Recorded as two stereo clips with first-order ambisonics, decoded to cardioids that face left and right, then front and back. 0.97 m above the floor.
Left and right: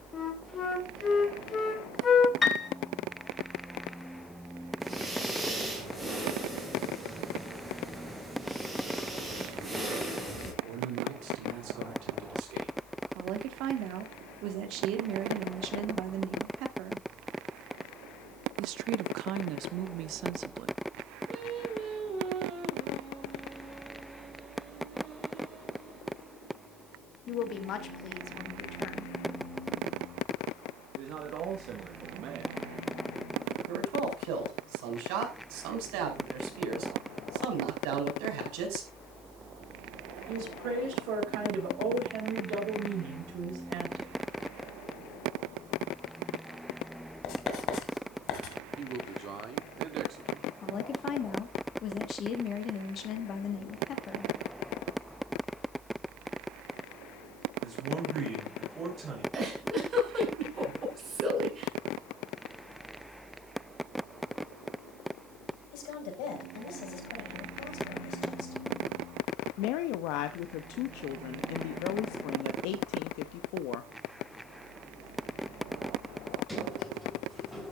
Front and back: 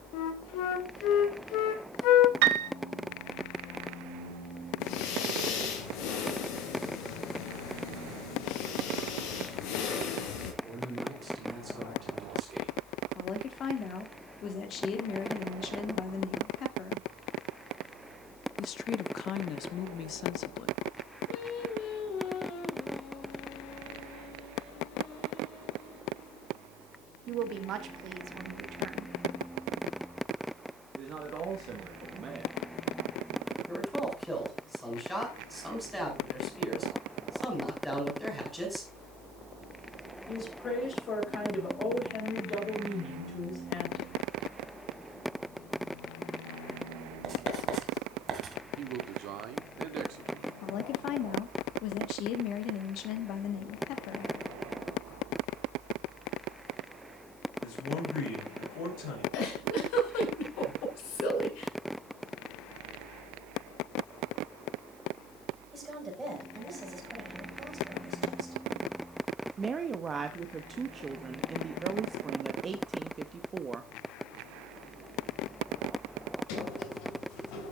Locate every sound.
0.1 s a flute: 25° left, 1.5 m
2.4 s a piano: 160° left, 1.3 m
4.8 s breathing: 5° right, 4 m
10.6 s a man speaking: 105° right, 3.5 m
13.2 s a woman speaking: 55° right, 2.5 m
18.6 s a woman speaking: 50° right, 0.9 m
21.3 s singing: 35° right, 3 m
27.3 s a woman speaking: 135° left, 2 m
31.0 s a man speaking: 125° right, 1.8 m
33.7 s a man speaking: 90° right, 5 m
40.3 s a woman speaking: 60° right, 5.5 m
47.2 s writing: 125° left, 2.0 m
48.8 s a man speaking: 150° right, 2 m
50.6 s a woman speaking: 35° left, 1.5 m
57.6 s a man speaking: 25° right, 4.5 m
59.3 s a giggle: 25° right, 7 m
65.7 s a woman speaking: 100° left, 7 m
69.6 s a woman speaking: 110° left, 0.9 m
76.5 s a sliding door: 5° left, 4 m